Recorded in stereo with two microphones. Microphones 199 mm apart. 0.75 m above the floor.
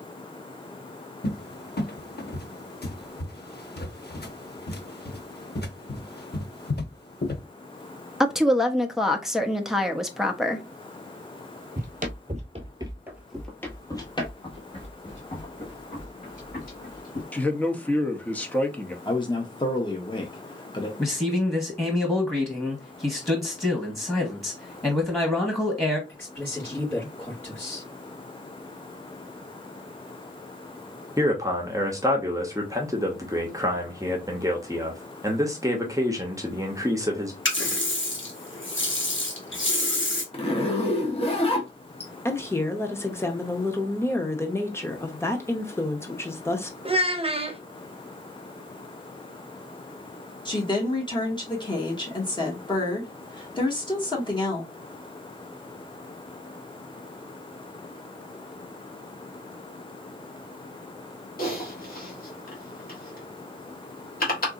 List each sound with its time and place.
1.2 s a cupboard door: 55° left (ahead or behind), 0.6 m
8.2 s a woman speaking: centre (ahead or behind), 0.5 m
11.8 s running footsteps: 50° right (ahead or behind), 1.1 m; by 17.2 s 45° left (ahead or behind), 3 m
17.3 s a man speaking: 10° left (ahead or behind), 0.6 m
19.1 s a man speaking: 25° left (ahead or behind), 0.6 m
21.0 s a man speaking: 15° left (ahead or behind), 1.0 m
26.1 s a woman speaking: 5° left (ahead or behind), 2.5 m
31.2 s a man speaking: 15° right (ahead or behind), 0.8 m
37.5 s a running tap: 75° left (ahead or behind), 1.1 m
40.3 s a zipper: 30° left (ahead or behind), 0.9 m
42.2 s a woman speaking: 15° left (ahead or behind), 0.6 m
46.9 s a child speaking: 30° right (ahead or behind), 0.7 m
50.5 s a woman speaking: 25° left (ahead or behind), 1.7 m
61.4 s typing on a keyboard: 50° left (ahead or behind), 1.5 m